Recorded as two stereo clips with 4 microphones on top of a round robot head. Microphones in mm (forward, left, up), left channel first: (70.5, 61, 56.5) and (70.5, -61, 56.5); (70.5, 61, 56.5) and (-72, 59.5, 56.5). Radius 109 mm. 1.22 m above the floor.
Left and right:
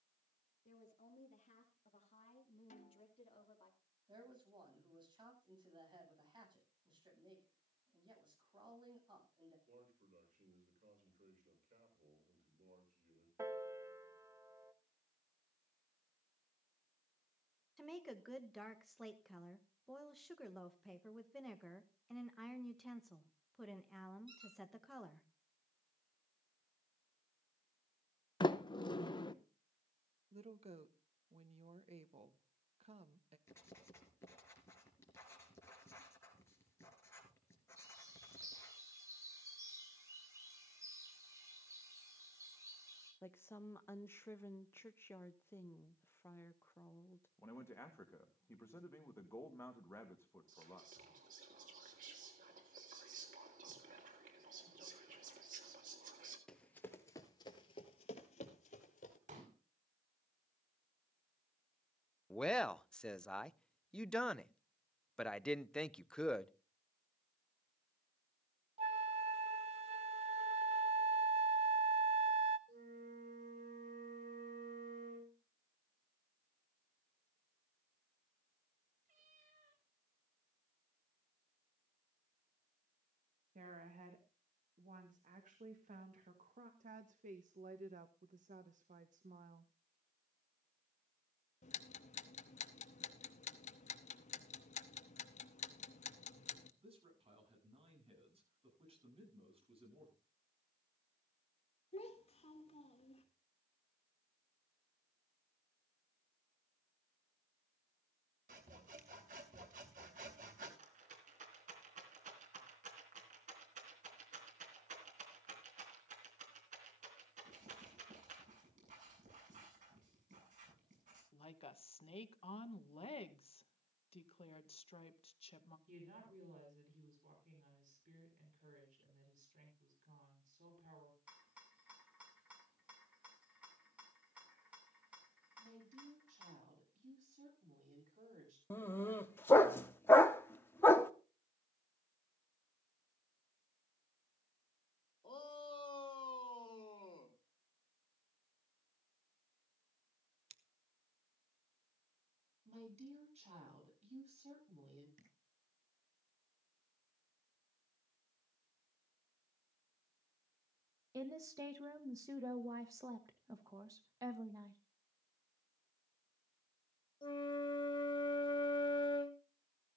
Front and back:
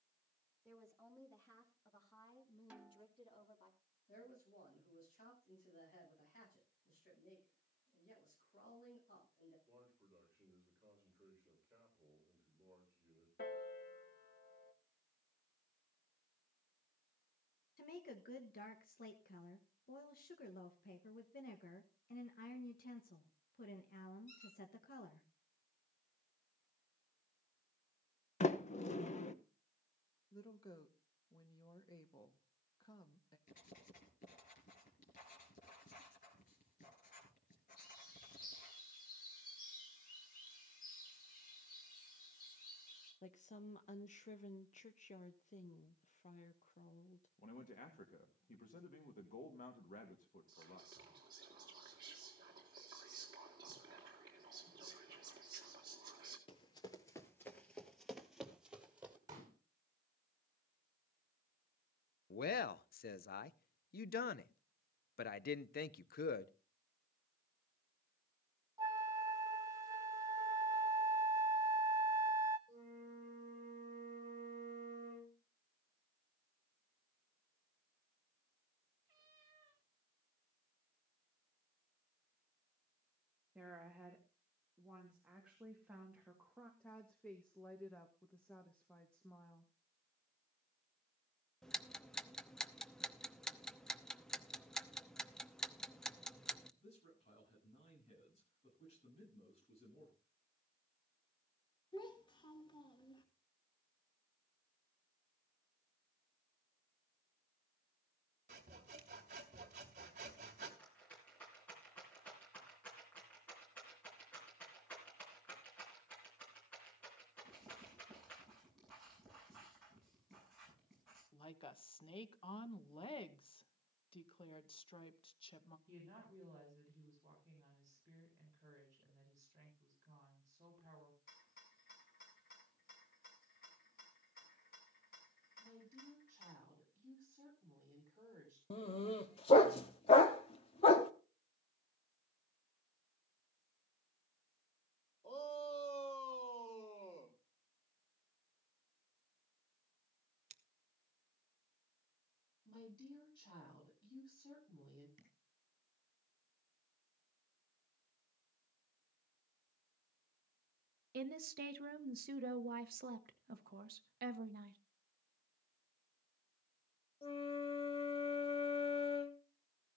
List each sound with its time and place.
0.7 s a woman speaking: 85° left, 2.5 m; by 3.7 s 40° left, 3 m
2.7 s a snare drum: 100° left, 2.5 m
4.1 s a man speaking: 40° right, 9 m
9.7 s a man speaking: 100° right, 5 m
13.4 s a piano: 25° right, 1.4 m
17.8 s a woman speaking: straight ahead, 1.2 m
24.3 s a squeak: 45° right, 8 m
28.4 s a sliding door: 35° left, 0.9 m
30.3 s a woman speaking: 65° right, 1.2 m
33.5 s writing: 20° left, 3.5 m
37.8 s a bird: 25° right, 9.5 m
43.2 s a woman speaking: 20° left, 0.9 m
47.4 s a man speaking: 20° left, 1.5 m
50.5 s whispering: 110° right, 3.5 m
56.5 s running footsteps: 10° left, 1.3 m; by 59.2 s 105° left, 2 m
59.3 s a pop: 110° right, 5.5 m
62.3 s a man speaking: 5° left, 0.5 m
68.8 s a flute: 110° right, 0.5 m
72.7 s a flute: 110° right, 6 m
79.0 s a cat meowing: 115° right, 6.5 m
83.5 s a woman speaking: 95° right, 1.8 m
86.8 s a woman speaking: 85° right, 1.1 m
91.6 s ticking: 85° left, 0.8 m
96.8 s a man speaking: 55° right, 9.5 m
101.9 s a child speaking: 55° left, 2.5 m
108.5 s sawing: 125° right, 2 m
110.8 s a rattle: 80° right, 3.5 m
117.5 s writing: 90° right, 7.5 m
121.3 s a woman speaking: 50° left, 1.2 m
125.9 s a woman speaking: 105° right, 9.5 m
131.3 s a rattle: 10° right, 7 m
135.6 s a woman speaking: 105° right, 9 m
138.7 s a dog barking: 25° left, 0.8 m
145.2 s a shout: 45° left, 4 m
150.5 s scissors: 130° right, 0.5 m
152.7 s a woman speaking: 65° right, 9.5 m
155.2 s tapping: 120° right, 6 m
161.1 s a woman speaking: 160° right, 0.8 m
167.2 s a flute: 45° left, 1.6 m